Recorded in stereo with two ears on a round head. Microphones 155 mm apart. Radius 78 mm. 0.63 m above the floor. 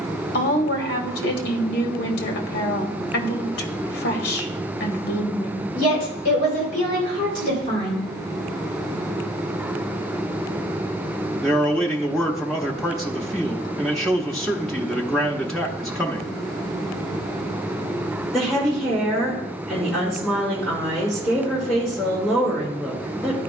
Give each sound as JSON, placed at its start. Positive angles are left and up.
{"t": 0.3, "sound": "a woman speaking", "side_deg": 65, "distance_m": 1.4}
{"t": 5.7, "sound": "a woman speaking", "side_deg": 45, "distance_m": 3.0}
{"t": 11.4, "sound": "a man speaking", "side_deg": 0, "distance_m": 0.7}
{"t": 18.3, "sound": "a woman speaking", "side_deg": 0, "distance_m": 1.9}